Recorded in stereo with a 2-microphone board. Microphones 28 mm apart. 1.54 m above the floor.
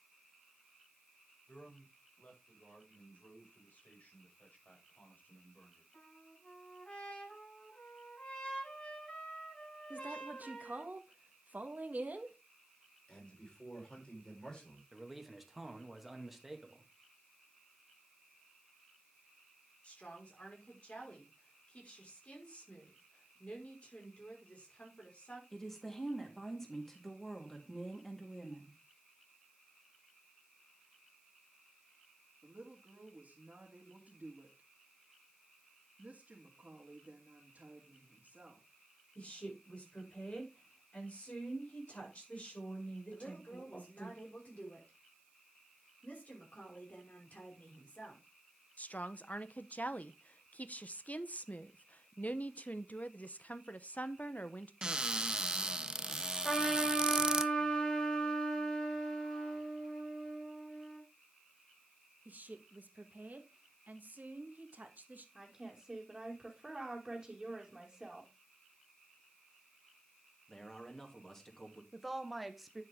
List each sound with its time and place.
1.5 s a man speaking: 55° left (ahead or behind), 6 m; by 5.8 s 75° left (ahead or behind), 6.5 m
5.9 s a trumpet: 35° left (ahead or behind), 6 m
9.9 s a woman speaking: 70° right (ahead or behind), 1.6 m
13.1 s a man speaking: 35° left (ahead or behind), 6.5 m
14.9 s a man speaking: 5° right (ahead or behind), 2 m
19.8 s a woman speaking: 45° left (ahead or behind), 5 m
25.5 s a woman speaking: 15° left (ahead or behind), 3.5 m
32.4 s a woman speaking: 70° right (ahead or behind), 3 m
39.1 s a woman speaking: 50° left (ahead or behind), 6 m
43.1 s a woman speaking: 65° left (ahead or behind), 5.5 m
48.8 s a woman speaking: 65° left (ahead or behind), 0.8 m
54.8 s a cupboard door: 25° right (ahead or behind), 0.6 m
56.4 s a trumpet: 30° left (ahead or behind), 4 m
62.2 s a woman speaking: 80° right, 1.6 m
65.3 s a woman speaking: 15° right (ahead or behind), 2.5 m
70.5 s a man speaking: 20° left (ahead or behind), 3 m
71.9 s a woman speaking: 5° right (ahead or behind), 1.5 m